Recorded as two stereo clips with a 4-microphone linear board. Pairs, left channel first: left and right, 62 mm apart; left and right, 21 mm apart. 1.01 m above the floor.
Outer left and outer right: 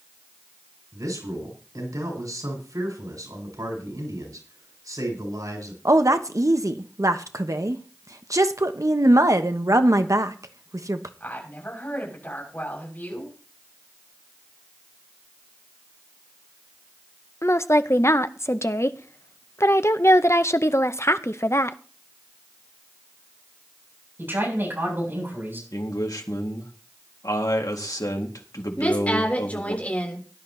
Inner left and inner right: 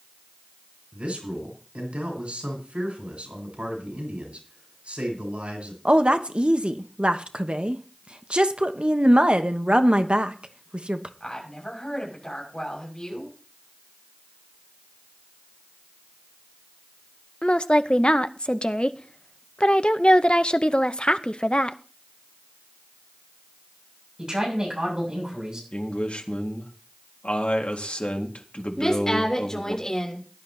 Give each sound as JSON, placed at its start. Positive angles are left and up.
{"t": 0.9, "sound": "a man speaking", "side_deg": -70, "distance_m": 5.5}
{"t": 5.8, "sound": "a woman speaking", "side_deg": -60, "distance_m": 1.0}
{"t": 11.2, "sound": "a woman speaking", "side_deg": 30, "distance_m": 6.0}
{"t": 17.4, "sound": "a woman speaking", "side_deg": 45, "distance_m": 0.7}
{"t": 24.2, "sound": "a man speaking", "side_deg": -35, "distance_m": 7.0}
{"t": 25.7, "sound": "a man speaking", "side_deg": 70, "distance_m": 1.9}
{"t": 28.8, "sound": "a woman speaking", "side_deg": 25, "distance_m": 3.5}